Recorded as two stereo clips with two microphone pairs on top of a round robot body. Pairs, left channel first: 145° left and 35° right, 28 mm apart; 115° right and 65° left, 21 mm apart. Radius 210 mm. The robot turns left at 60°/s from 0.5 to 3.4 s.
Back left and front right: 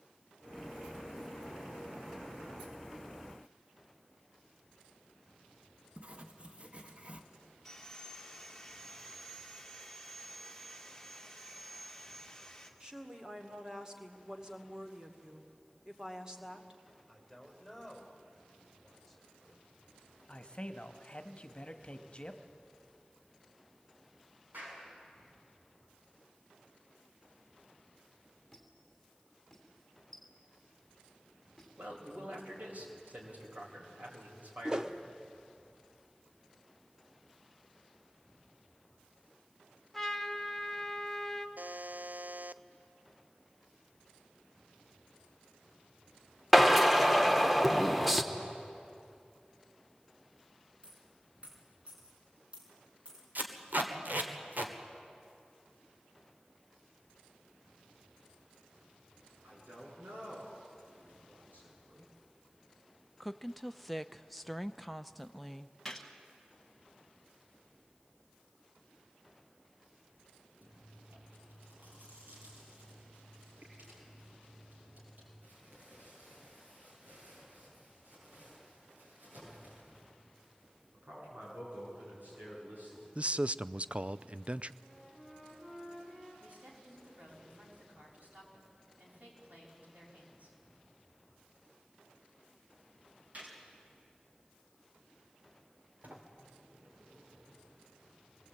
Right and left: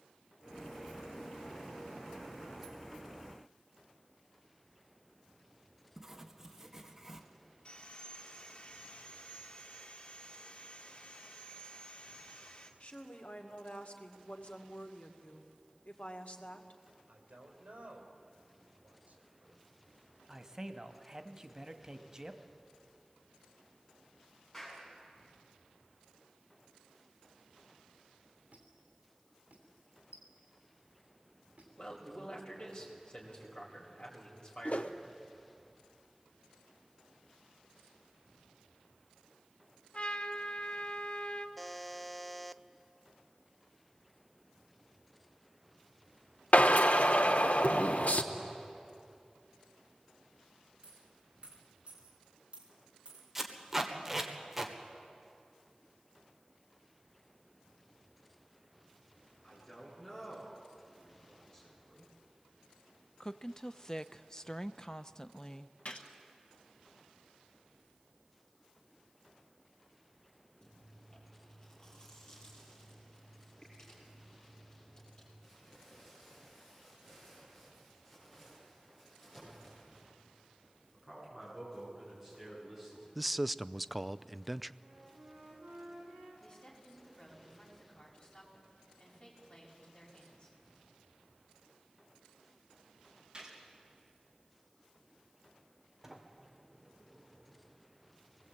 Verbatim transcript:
Surely I am not asking what is unworthy of you, if I ask that. I don't know. I say though, hadn't you better take Jip? Well, we will after this, said Mister Crocker, happily inspired. Cook until thick, stirring constantly. This system was called indenture.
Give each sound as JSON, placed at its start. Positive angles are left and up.
{"t": 6.0, "sound": "writing", "azimuth_deg": -5, "distance_m": 1.5}
{"t": 7.7, "sound": "sawing", "azimuth_deg": -140, "distance_m": 2.5}
{"t": 12.8, "sound": "a woman speaking", "azimuth_deg": -105, "distance_m": 2.0}
{"t": 17.1, "sound": "a man speaking", "azimuth_deg": 50, "distance_m": 4.5}
{"t": 20.3, "sound": "a man speaking", "azimuth_deg": 120, "distance_m": 1.6}
{"t": 24.5, "sound": "a clap", "azimuth_deg": -45, "distance_m": 7.5}
{"t": 28.5, "sound": "a squeak", "azimuth_deg": 55, "distance_m": 3.0}
{"t": 31.8, "sound": "a man speaking", "azimuth_deg": -65, "distance_m": 5.0}
{"t": 34.6, "sound": "a whoosh", "azimuth_deg": -105, "distance_m": 1.0}
{"t": 39.9, "sound": "a trumpet", "azimuth_deg": -130, "distance_m": 2.0}
{"t": 41.6, "sound": "a buzzer", "azimuth_deg": -30, "distance_m": 0.7}
{"t": 46.5, "sound": "a drill", "azimuth_deg": -125, "distance_m": 0.9}
{"t": 50.8, "sound": "a dropped coin", "azimuth_deg": 15, "distance_m": 4.5}
{"t": 53.4, "sound": "tape being pulled", "azimuth_deg": -15, "distance_m": 1.7}
{"t": 59.4, "sound": "a man speaking", "azimuth_deg": -45, "distance_m": 8.0}
{"t": 63.2, "sound": "a woman speaking", "azimuth_deg": -135, "distance_m": 0.8}
{"t": 65.8, "sound": "a gunshot", "azimuth_deg": -130, "distance_m": 0.8}
{"t": 70.6, "sound": "chewing", "azimuth_deg": -55, "distance_m": 6.5}
{"t": 75.4, "sound": "crumpling", "azimuth_deg": -35, "distance_m": 10.0}
{"t": 80.9, "sound": "a man speaking", "azimuth_deg": -25, "distance_m": 10.0}
{"t": 83.2, "sound": "a man speaking", "azimuth_deg": -30, "distance_m": 0.7}
{"t": 84.8, "sound": "a flute", "azimuth_deg": 35, "distance_m": 6.0}
{"t": 86.4, "sound": "a woman speaking", "azimuth_deg": -65, "distance_m": 5.5}
{"t": 93.3, "sound": "a gunshot", "azimuth_deg": 5, "distance_m": 4.0}
{"t": 96.0, "sound": "a sliding door", "azimuth_deg": -10, "distance_m": 3.0}